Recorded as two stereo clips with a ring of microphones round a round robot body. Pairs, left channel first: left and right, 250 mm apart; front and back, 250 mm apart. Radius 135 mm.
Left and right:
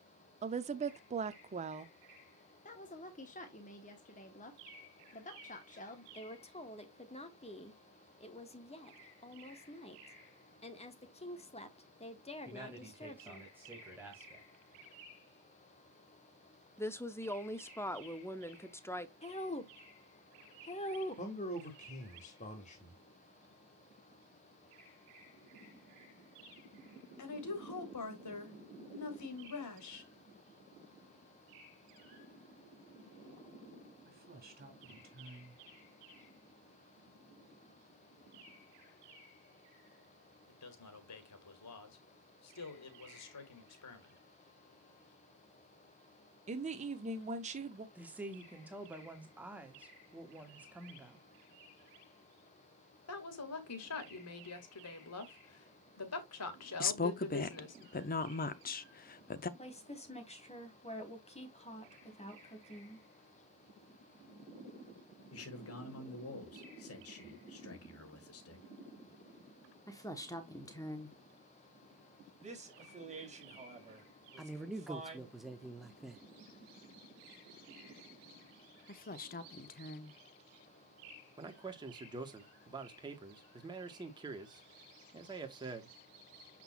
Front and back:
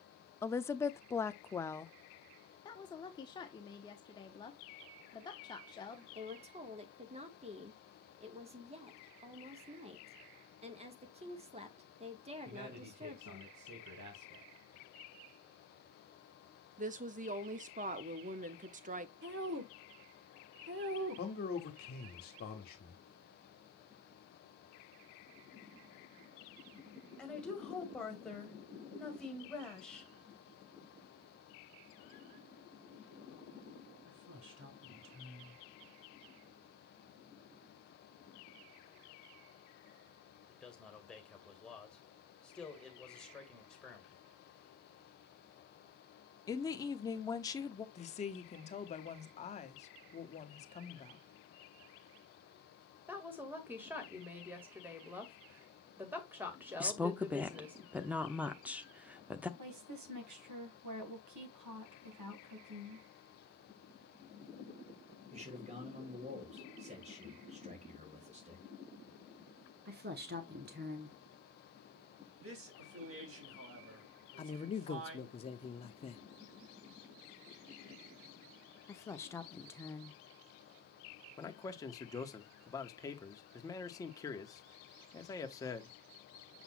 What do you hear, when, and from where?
0.4 s a woman speaking: 70° right, 0.6 m
2.6 s a woman speaking: 60° left, 1.2 m
6.2 s a woman speaking: 135° left, 1.4 m
12.4 s a man speaking: 170° right, 2.5 m
16.8 s a woman speaking: 160° left, 0.7 m
19.2 s a woman speaking: 145° left, 1.4 m
21.2 s a man speaking: 40° left, 1.4 m
27.2 s a woman speaking: 85° left, 2 m
34.0 s a woman speaking: 140° right, 4.5 m
40.5 s a man speaking: 85° left, 2 m
46.5 s a woman speaking: 60° right, 1.1 m
48.0 s a woman speaking: 15° right, 1.2 m
53.1 s a woman speaking: 100° left, 2 m
56.8 s a woman speaking: 100° left, 0.7 m
59.6 s a woman speaking: 155° left, 3 m
65.3 s a man speaking: 115° left, 1.9 m
69.9 s a woman speaking: 160° left, 1.2 m
72.4 s a man speaking: 150° right, 4 m
74.4 s a man speaking: straight ahead, 0.7 m
78.9 s a woman speaking: 75° left, 0.8 m
81.4 s a man speaking: 50° right, 1.1 m